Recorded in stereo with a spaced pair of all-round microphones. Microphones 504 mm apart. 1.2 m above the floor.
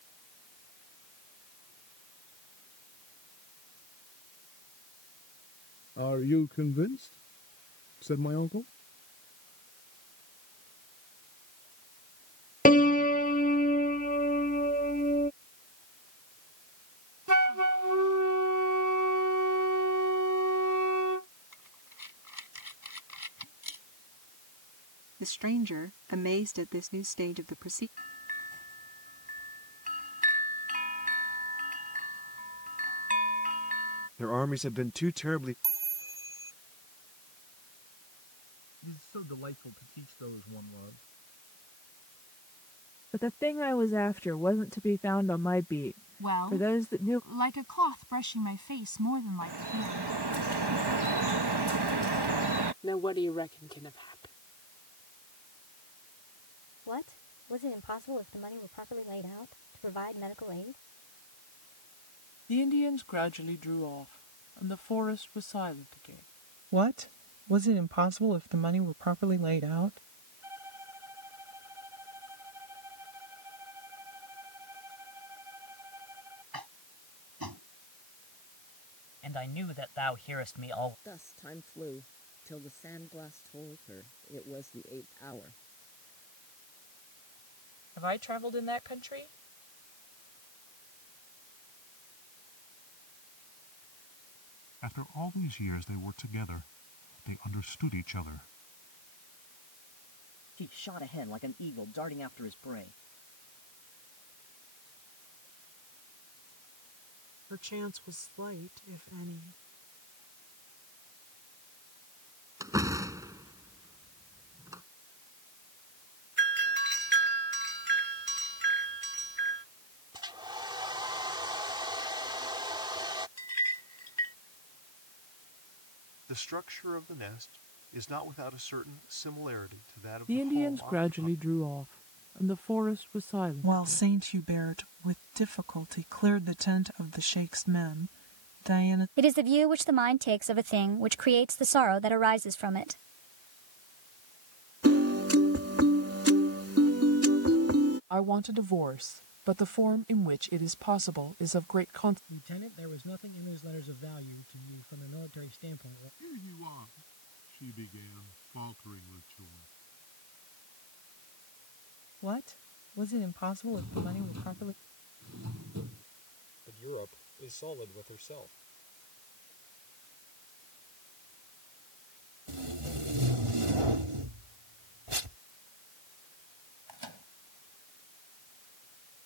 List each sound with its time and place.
6.0 s a man speaking: 20° left (ahead or behind)
12.7 s a piano: 15° left (ahead or behind)
17.3 s a flute: 35° right (ahead or behind)
21.5 s breathing: 40° left (ahead or behind)
25.2 s a woman speaking: 40° right (ahead or behind)
28.0 s a bell: 15° right (ahead or behind)
34.2 s a man speaking: centre (ahead or behind)
35.6 s a chime: 70° right (ahead or behind)
38.8 s a man speaking: 85° left
43.1 s a woman speaking: 5° left (ahead or behind)
46.2 s a woman speaking: 35° right (ahead or behind)
49.4 s dripping: 50° right (ahead or behind)
52.8 s a woman speaking: 10° left (ahead or behind)
56.9 s a woman speaking: 70° left (ahead or behind)
62.5 s a woman speaking: 70° left (ahead or behind)
66.7 s a woman speaking: 80° right
70.4 s a violin: 75° right (ahead or behind)
76.5 s tapping: 45° right (ahead or behind)
79.2 s a man speaking: 85° left
81.0 s a woman speaking: 5° left (ahead or behind)
88.0 s a woman speaking: 85° left
94.8 s a man speaking: 65° left (ahead or behind)
100.6 s a man speaking: 70° left (ahead or behind)
107.5 s a woman speaking: 35° right (ahead or behind)
112.6 s a door slam: 5° right (ahead or behind)
116.4 s a doorbell: 20° right (ahead or behind)
120.1 s a hair dryer: 10° right (ahead or behind)
123.4 s a clink: 30° left (ahead or behind)
126.3 s a man speaking: 55° right (ahead or behind)
130.3 s a woman speaking: 5° right (ahead or behind)
133.6 s a woman speaking: 55° right (ahead or behind)
139.2 s a woman speaking: 65° right (ahead or behind)
144.8 s a piano: 30° right (ahead or behind)
148.1 s a woman speaking: 75° right (ahead or behind)
152.3 s a man speaking: 70° left (ahead or behind)
156.2 s a man speaking: 30° left (ahead or behind)
162.2 s a woman speaking: 80° left
163.7 s a drawer: 30° right (ahead or behind)
166.7 s a man speaking: 15° left (ahead or behind)
172.5 s tape being pulled: 80° right
176.9 s a microwave: 55° right (ahead or behind)